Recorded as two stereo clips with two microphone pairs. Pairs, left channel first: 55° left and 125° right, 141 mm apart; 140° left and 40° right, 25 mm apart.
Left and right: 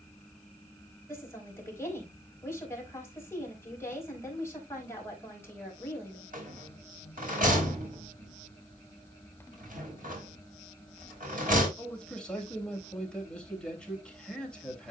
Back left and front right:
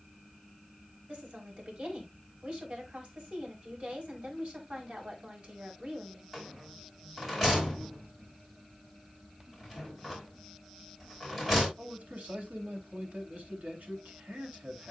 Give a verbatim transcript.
This is only the beginning. We shall get across the sea in a few days, and then we shall find out what going to Europe really means. Oh, it's precisely my point that Mister Datchet can't have had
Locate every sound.
1.1 s a woman speaking: 15° right, 4.5 m
6.3 s a rattle: 125° right, 4.5 m
11.8 s a man speaking: 25° right, 3 m